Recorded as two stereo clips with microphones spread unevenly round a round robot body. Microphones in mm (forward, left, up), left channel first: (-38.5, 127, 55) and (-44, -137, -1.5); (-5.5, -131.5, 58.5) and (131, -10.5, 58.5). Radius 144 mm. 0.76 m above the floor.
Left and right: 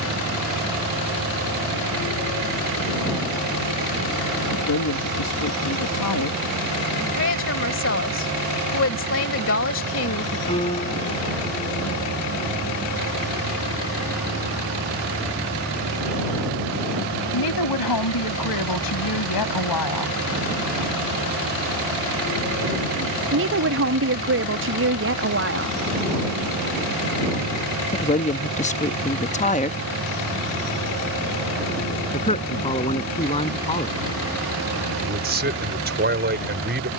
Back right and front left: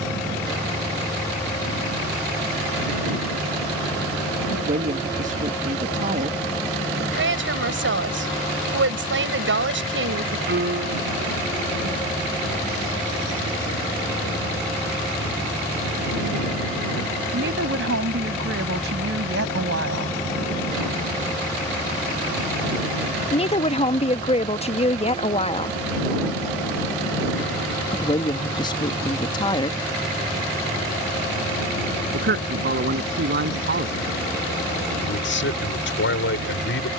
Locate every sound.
4.5 s a woman speaking: 80° left
7.0 s a woman speaking: 40° left
10.5 s a piano: 15° left
17.3 s a woman speaking: 85° left
23.3 s a woman speaking: 90° right
27.9 s a woman speaking: 155° left
32.1 s a man speaking: 20° left
35.0 s a man speaking: 140° right